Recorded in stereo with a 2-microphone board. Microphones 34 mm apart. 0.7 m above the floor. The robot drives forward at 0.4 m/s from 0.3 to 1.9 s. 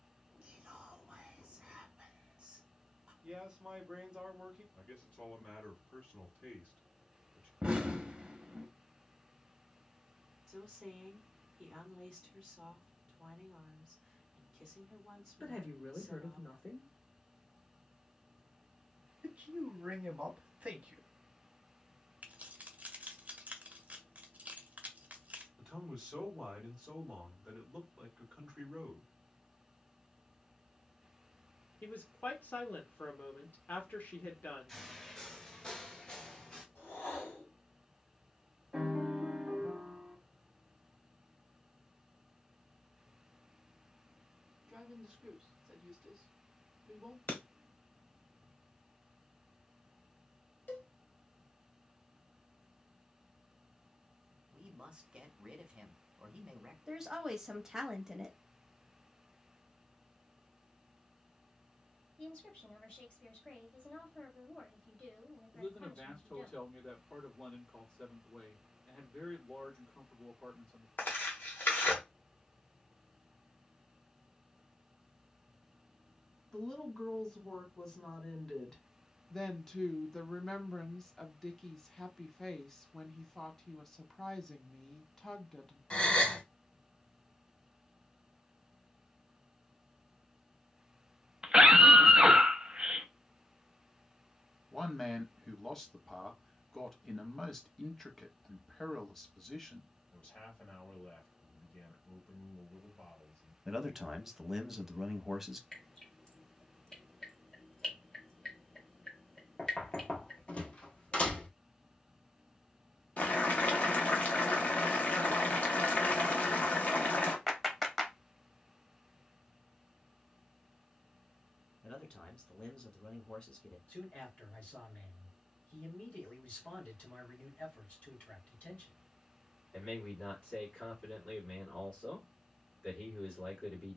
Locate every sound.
0.4 s whispering: 20° right (ahead or behind), 1.2 m; by 3.1 s 25° right (ahead or behind), 1.0 m
3.2 s a man speaking: 25° right (ahead or behind), 0.7 m
4.7 s a man speaking: 45° left (ahead or behind), 1.9 m
7.6 s an explosion: 25° right (ahead or behind), 0.6 m
10.5 s a woman speaking: 10° left (ahead or behind), 1.4 m
15.4 s a woman speaking: 20° left (ahead or behind), 1.7 m
19.2 s a man speaking: 35° right (ahead or behind), 1.0 m
22.2 s keys jangling: 45° right (ahead or behind), 0.6 m
25.6 s a man speaking: 10° left (ahead or behind), 1.5 m
31.8 s a woman speaking: 55° left (ahead or behind), 0.8 m
34.7 s footsteps: 10° left (ahead or behind), 0.7 m; by 36.6 s 20° left (ahead or behind), 1.0 m
36.8 s a whoosh: 80° left, 1.0 m
38.7 s a piano: 15° right (ahead or behind), 0.6 m
44.7 s a woman speaking: 15° right (ahead or behind), 1.3 m
47.3 s breaking glass: 70° left (ahead or behind), 0.9 m
50.7 s a cowbell: 60° left (ahead or behind), 0.7 m
54.5 s a man speaking: 25° right (ahead or behind), 0.7 m
56.9 s a woman speaking: 10° right (ahead or behind), 0.6 m
62.2 s a woman speaking: 35° left (ahead or behind), 1.4 m
65.5 s a man speaking: 25° left (ahead or behind), 1.4 m
71.0 s tearing paper: 65° left (ahead or behind), 0.9 m
76.5 s a woman speaking: 30° left (ahead or behind), 1.0 m
79.3 s a woman speaking: 10° left (ahead or behind), 0.6 m
85.9 s a gasp: 45° left (ahead or behind), 0.9 m
91.4 s a scream: 25° right (ahead or behind), 0.6 m
94.7 s a man speaking: 10° left (ahead or behind), 0.7 m
100.1 s a man speaking: 40° left (ahead or behind), 1.3 m
103.7 s a man speaking: 5° right (ahead or behind), 0.5 m
105.7 s dripping: 10° left (ahead or behind), 0.9 m
109.6 s knocking: 35° left (ahead or behind), 0.7 m
113.2 s boiling: 45° left (ahead or behind), 0.7 m
117.5 s a clap: 10° left (ahead or behind), 0.7 m
121.8 s a man speaking: 35° left (ahead or behind), 0.9 m
123.9 s a man speaking: 50° left (ahead or behind), 1.4 m
129.7 s a man speaking: 25° left (ahead or behind), 1.5 m